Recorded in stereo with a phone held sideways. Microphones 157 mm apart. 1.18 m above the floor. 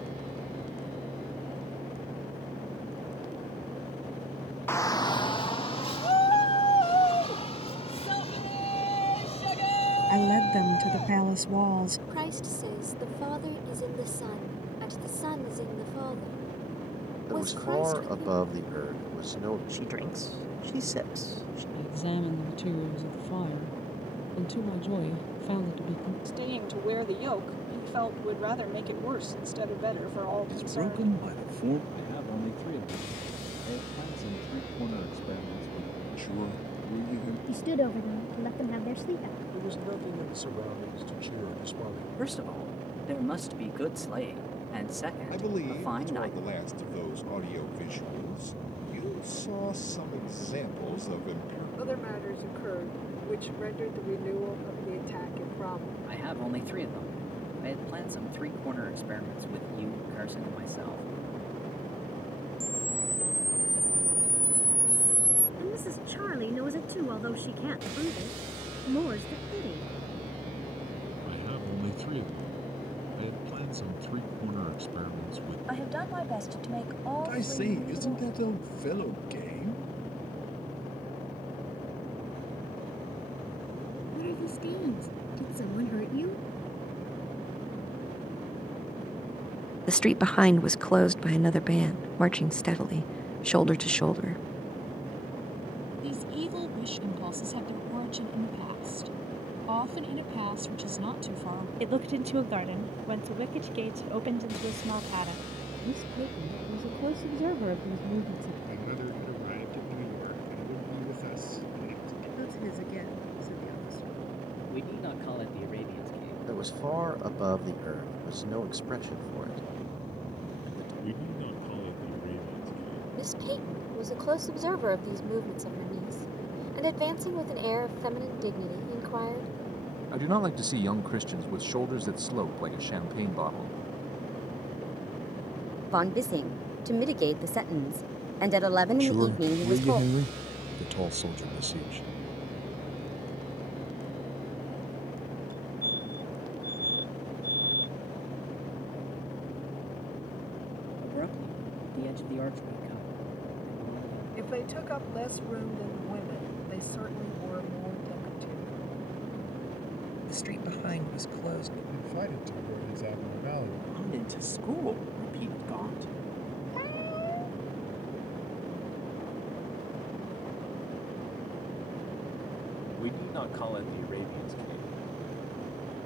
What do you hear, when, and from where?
4.7 s a shout: 15° left (ahead or behind); by 11.1 s 45° left (ahead or behind)
10.1 s a woman speaking: 65° right (ahead or behind)
12.1 s a woman speaking: 30° right (ahead or behind)
17.3 s a man speaking: 25° right (ahead or behind)
19.7 s a man speaking: 20° right (ahead or behind)
21.8 s a woman speaking: 40° left (ahead or behind)
26.2 s a woman speaking: 35° right (ahead or behind)
30.5 s a man speaking: 75° right (ahead or behind)
31.9 s a man speaking: 45° left (ahead or behind)
36.2 s a man speaking: 55° left (ahead or behind)
37.5 s a woman speaking: 55° left (ahead or behind)
39.5 s a man speaking: 35° right (ahead or behind)
42.2 s a man speaking: centre (ahead or behind)
45.3 s a man speaking: 55° left (ahead or behind)
51.8 s a woman speaking: 10° left (ahead or behind)
56.1 s a man speaking: 15° right (ahead or behind)
62.6 s a camera shutter: centre (ahead or behind)
65.6 s a woman speaking: 15° right (ahead or behind)
71.2 s a man speaking: 40° right (ahead or behind)
75.7 s a woman speaking: 5° right (ahead or behind)
77.2 s a man speaking: 70° left (ahead or behind)
84.2 s a woman speaking: 85° left
89.9 s a woman speaking: 5° left (ahead or behind)
96.0 s a woman speaking: 40° right (ahead or behind)
101.8 s a woman speaking: 45° right (ahead or behind)
105.8 s a woman speaking: 60° right (ahead or behind)
108.7 s a man speaking: 65° right (ahead or behind)
112.4 s a woman speaking: 70° left (ahead or behind)
114.7 s a man speaking: 90° left
116.5 s a man speaking: 25° right (ahead or behind)
121.0 s a man speaking: 55° left (ahead or behind)
123.2 s a woman speaking: 25° right (ahead or behind)
130.1 s a man speaking: 25° right (ahead or behind)
135.9 s a woman speaking: 20° right (ahead or behind)
139.0 s a man speaking: 45° right (ahead or behind)
145.5 s a fire alarm: 65° right (ahead or behind)
151.0 s a man speaking: 85° left
154.4 s a woman speaking: 10° left (ahead or behind)
160.3 s a woman speaking: 90° left
161.9 s a man speaking: 85° right
163.9 s a woman speaking: 15° right (ahead or behind)
166.7 s a cat meowing: 25° left (ahead or behind)
173.0 s a man speaking: 30° left (ahead or behind)